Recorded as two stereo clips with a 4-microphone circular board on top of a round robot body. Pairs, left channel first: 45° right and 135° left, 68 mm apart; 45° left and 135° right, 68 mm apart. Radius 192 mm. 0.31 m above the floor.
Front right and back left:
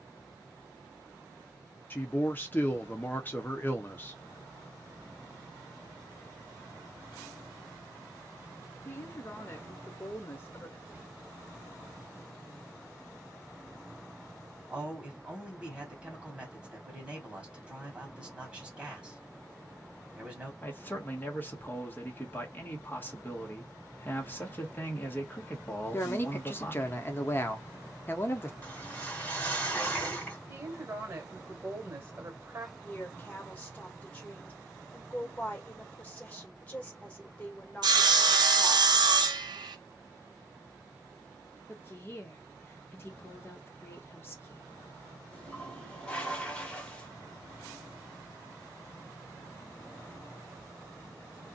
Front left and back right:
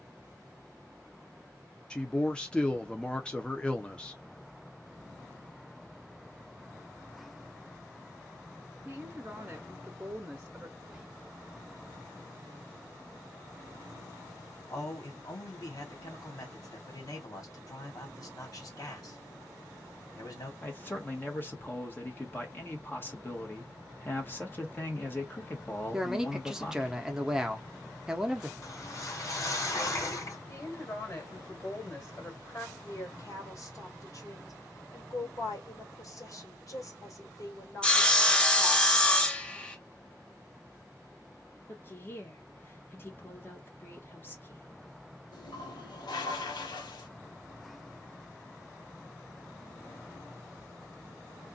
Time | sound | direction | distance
1.9 | a man speaking | 15° right | 0.9 m
8.8 | a woman speaking | 75° right | 1.0 m
10.9 | whispering | 160° left | 1.6 m
14.7 | a man speaking | 60° left | 1.5 m
20.6 | a man speaking | 5° left | 1.5 m
25.9 | a man speaking | 60° right | 0.9 m
28.6 | a whoosh | 20° left | 2.5 m
30.5 | a woman speaking | 90° left | 1.6 m
32.8 | a woman speaking | 20° left | 1.9 m
37.8 | sawing | 120° left | 0.6 m
41.7 | a woman speaking | straight ahead | 1.5 m
45.3 | a toilet flushing | 30° left | 0.6 m